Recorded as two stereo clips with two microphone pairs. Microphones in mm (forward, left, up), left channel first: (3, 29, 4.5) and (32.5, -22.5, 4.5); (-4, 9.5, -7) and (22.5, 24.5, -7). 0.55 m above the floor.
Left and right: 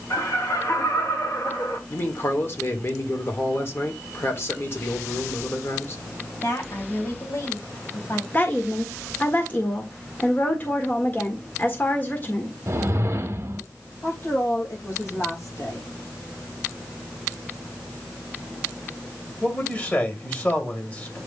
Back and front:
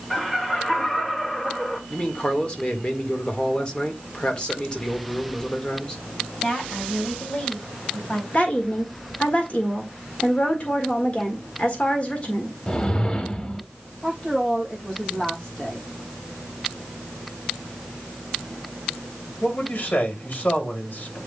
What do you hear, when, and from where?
0.1 s laughter: 125° left, 2.5 m
1.9 s a man speaking: 150° left, 1.9 m
6.4 s a woman speaking: 155° left, 3 m
8.3 s a woman speaking: 170° left, 1.6 m
12.7 s a whoosh: 90° right, 1.0 m
14.0 s a woman speaking: 145° left, 3 m
19.4 s a man speaking: straight behind, 2.5 m